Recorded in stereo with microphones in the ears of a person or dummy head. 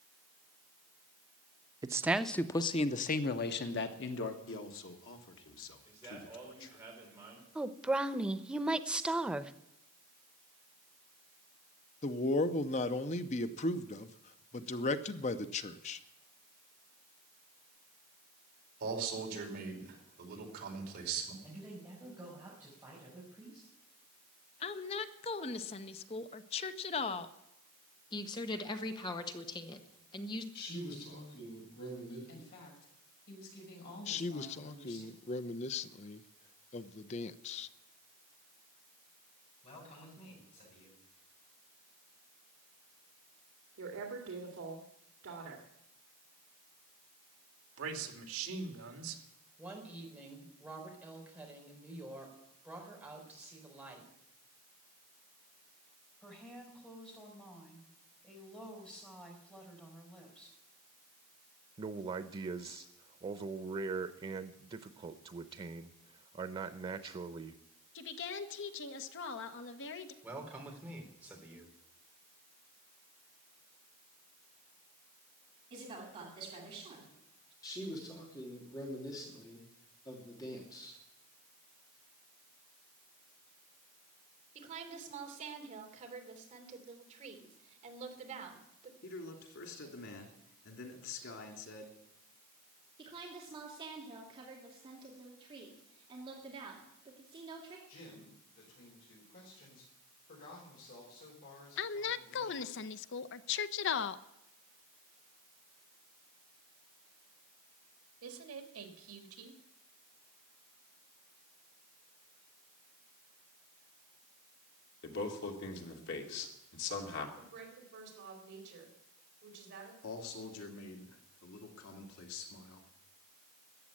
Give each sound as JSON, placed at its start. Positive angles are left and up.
{"t": 1.8, "sound": "a man speaking", "side_deg": -20, "distance_m": 0.6}
{"t": 4.5, "sound": "a man speaking", "side_deg": 65, "distance_m": 1.5}
{"t": 5.8, "sound": "a man speaking", "side_deg": -15, "distance_m": 4.5}
{"t": 7.5, "sound": "a woman speaking", "side_deg": -5, "distance_m": 0.7}
{"t": 12.0, "sound": "a man speaking", "side_deg": 35, "distance_m": 0.7}
{"t": 18.8, "sound": "a man speaking", "side_deg": -55, "distance_m": 5.0}
{"t": 21.4, "sound": "a man speaking", "side_deg": -10, "distance_m": 5.0}
{"t": 24.6, "sound": "a woman speaking", "side_deg": 30, "distance_m": 0.7}
{"t": 28.1, "sound": "a woman speaking", "side_deg": 25, "distance_m": 1.3}
{"t": 30.6, "sound": "a man speaking", "side_deg": 60, "distance_m": 7.5}
{"t": 32.3, "sound": "a woman speaking", "side_deg": 60, "distance_m": 5.5}
{"t": 34.1, "sound": "a man speaking", "side_deg": 40, "distance_m": 0.7}
{"t": 39.6, "sound": "a man speaking", "side_deg": 40, "distance_m": 8.0}
{"t": 43.8, "sound": "a woman speaking", "side_deg": -80, "distance_m": 2.0}
{"t": 47.8, "sound": "a man speaking", "side_deg": -75, "distance_m": 2.5}
{"t": 49.6, "sound": "a woman speaking", "side_deg": -5, "distance_m": 4.5}
{"t": 56.2, "sound": "a woman speaking", "side_deg": 5, "distance_m": 4.5}
{"t": 61.8, "sound": "a man speaking", "side_deg": -30, "distance_m": 0.7}
{"t": 68.0, "sound": "a woman speaking", "side_deg": 65, "distance_m": 1.5}
{"t": 70.2, "sound": "a man speaking", "side_deg": -10, "distance_m": 3.5}
{"t": 75.7, "sound": "a woman speaking", "side_deg": -30, "distance_m": 9.0}
{"t": 77.6, "sound": "a man speaking", "side_deg": 20, "distance_m": 3.0}
{"t": 84.5, "sound": "a woman speaking", "side_deg": -40, "distance_m": 3.0}
{"t": 89.0, "sound": "a man speaking", "side_deg": 65, "distance_m": 3.0}
{"t": 93.0, "sound": "a woman speaking", "side_deg": -25, "distance_m": 2.5}
{"t": 97.9, "sound": "a man speaking", "side_deg": 60, "distance_m": 5.0}
{"t": 101.8, "sound": "a woman speaking", "side_deg": 65, "distance_m": 0.7}
{"t": 108.2, "sound": "a woman speaking", "side_deg": -80, "distance_m": 2.5}
{"t": 115.0, "sound": "a man speaking", "side_deg": 65, "distance_m": 2.5}
{"t": 117.4, "sound": "a woman speaking", "side_deg": -65, "distance_m": 4.0}
{"t": 120.0, "sound": "a man speaking", "side_deg": 85, "distance_m": 1.8}